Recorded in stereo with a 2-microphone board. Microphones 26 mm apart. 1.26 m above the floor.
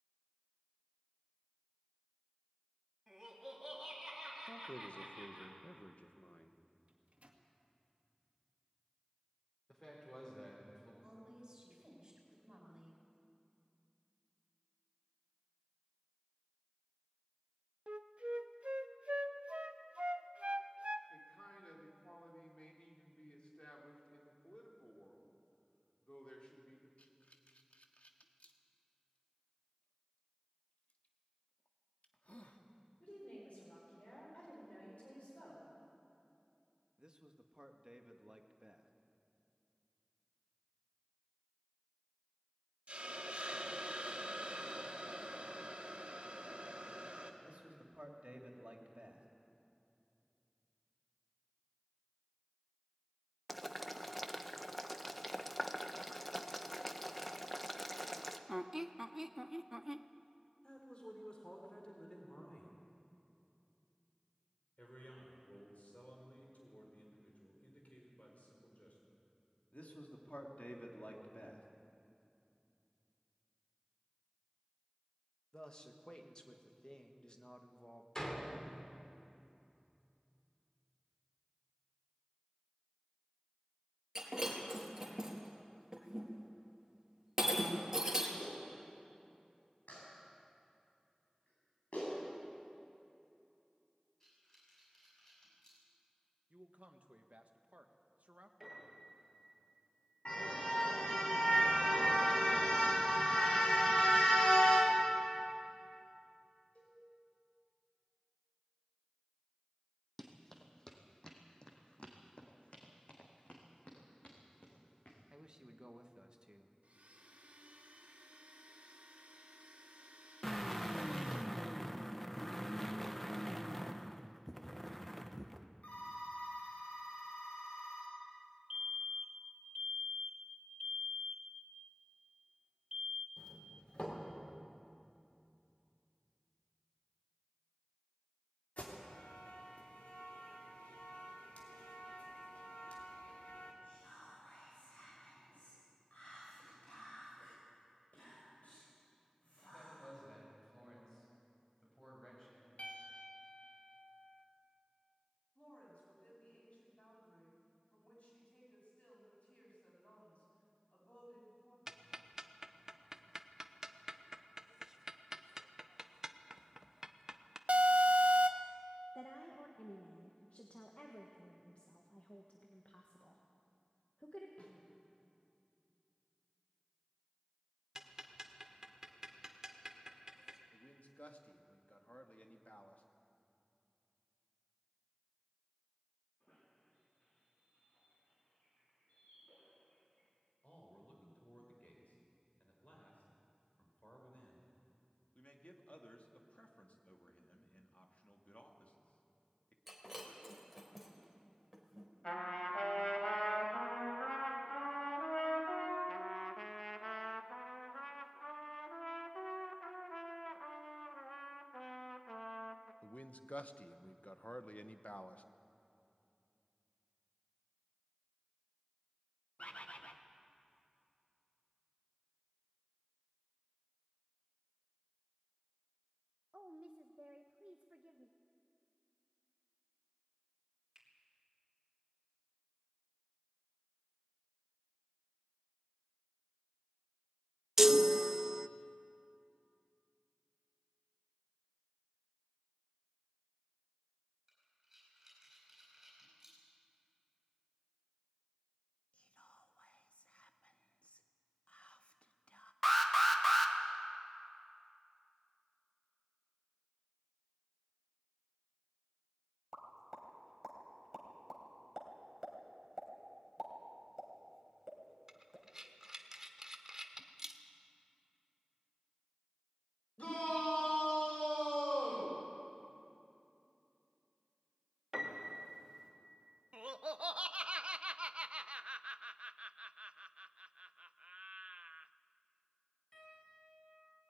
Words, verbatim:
Chocolate is a favorite beverage of mine. The fact was that... Always she finished with marmalade. A kind of equality may even be established in the political world, though there should be... Good evening, Mister Rocky Bear. I didn't know you until you spoke. This was the part David liked best. This was the part David liked best. That was when he was tall-hearted within mine. Every eye rolled sullenly toward the individual indicated by the simple gesture. This was the part David liked best. Thus, acquaintance with the thing does not involve... You will come to a vast park, surrounded. I wish you would go with us too. Within the ancient boundary, from which she taketh still her tears and nuns, abode in Cornwall. That I or any man should tell everything of himself I hold to be impossible. Who could it be? The wind's gusty, we've got hardly any ballast. All were looking toward the gates, and at last, from far within, we may give others a preference over him in optional good offices. The wind's gusty, and we've got hardly any ballast. Missus Barry, please forgive me. It always happens after dark.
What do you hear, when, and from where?
3.1 s laughter: 5° right (ahead or behind), 3 m
4.5 s a man speaking: 70° left (ahead or behind), 1.3 m
6.9 s a microwave: 70° right (ahead or behind), 2 m
9.7 s a man speaking: 35° left (ahead or behind), 4 m
11.0 s a woman speaking: 30° right (ahead or behind), 5 m
17.9 s a flute: 55° right (ahead or behind), 0.8 m
21.1 s a man speaking: 45° left (ahead or behind), 3 m
27.0 s breathing: 65° left (ahead or behind), 1.4 m
33.0 s a woman speaking: 70° left (ahead or behind), 5 m
37.0 s a man speaking: 35° right (ahead or behind), 1.4 m
42.9 s a hiss: 65° right (ahead or behind), 1.9 m
47.4 s a man speaking: 70° right (ahead or behind), 2.5 m
53.5 s boiling: 5° left (ahead or behind), 1.0 m
58.5 s a squeak: 20° right (ahead or behind), 0.7 m
60.6 s a man speaking: 40° left (ahead or behind), 3.5 m
64.8 s a man speaking: 75° left (ahead or behind), 5.5 m
69.7 s a man speaking: 85° left, 2.5 m
75.5 s a man speaking: 40° left (ahead or behind), 1.7 m
78.2 s a door slam: 20° left (ahead or behind), 2.5 m
84.2 s breaking glass: 25° right (ahead or behind), 4 m
88.4 s a clap: 75° left (ahead or behind), 9.5 m
94.2 s breathing: 25° left (ahead or behind), 7 m
96.5 s a man speaking: 70° right (ahead or behind), 1.5 m
98.6 s a piano: centre (ahead or behind), 8 m
100.2 s a car horn: 40° left (ahead or behind), 6 m
106.8 s a cowbell: 65° left (ahead or behind), 6 m
110.2 s running footsteps: 5° left (ahead or behind), 2.5 m; by 115.2 s 65° left (ahead or behind), 6 m
115.3 s a man speaking: 35° right (ahead or behind), 1.6 m
116.8 s a blender: 80° right, 2.5 m
120.4 s a drill: 10° left (ahead or behind), 1.1 m
125.8 s a phone ringing: 75° left (ahead or behind), 6.5 m
128.7 s a fire alarm: 30° right (ahead or behind), 1.8 m
133.4 s a doorbell: 40° left (ahead or behind), 4.5 m
138.8 s an alarm: 65° left (ahead or behind), 3 m
143.8 s whispering: 85° left, 6 m
149.6 s a man speaking: 25° left (ahead or behind), 7.5 m
152.8 s a piano: 55° left (ahead or behind), 2 m
155.6 s a woman speaking: 60° left (ahead or behind), 8 m
161.9 s ticking: 20° right (ahead or behind), 0.8 m
167.7 s an alarm: 65° right (ahead or behind), 0.9 m
169.2 s a woman speaking: 65° left (ahead or behind), 1.5 m
174.6 s a snare drum: 55° left (ahead or behind), 3.5 m
177.9 s ticking: 25° right (ahead or behind), 1.8 m
180.7 s a man speaking: 85° left, 1.6 m
186.4 s a squeak: 70° left (ahead or behind), 9.5 m
190.6 s a man speaking: 75° left (ahead or behind), 4.5 m
195.3 s a man speaking: 70° left (ahead or behind), 2.0 m
199.9 s breaking glass: centre (ahead or behind), 3 m
202.2 s a trumpet: 30° left (ahead or behind), 3 m
206.1 s a trumpet: 5° left (ahead or behind), 0.9 m
213.0 s a man speaking: 75° left (ahead or behind), 0.9 m
219.6 s a bird: 65° left (ahead or behind), 1.1 m
226.5 s a woman speaking: 55° right (ahead or behind), 0.8 m
230.9 s a finger snap: 20° right (ahead or behind), 4 m
237.8 s a chime: 20° right (ahead or behind), 0.5 m
244.5 s breathing: 15° right (ahead or behind), 9 m
249.1 s whispering: 55° left (ahead or behind), 0.7 m
252.8 s an alarm: 10° left (ahead or behind), 1.5 m
259.7 s a pop: 20° right (ahead or behind), 3 m
265.3 s breathing: 25° right (ahead or behind), 1.3 m
270.2 s a shout: 55° left (ahead or behind), 7 m
275.1 s a piano: 15° right (ahead or behind), 2.5 m
276.7 s laughter: 55° right (ahead or behind), 0.5 m
283.1 s a piano: 35° left (ahead or behind), 7 m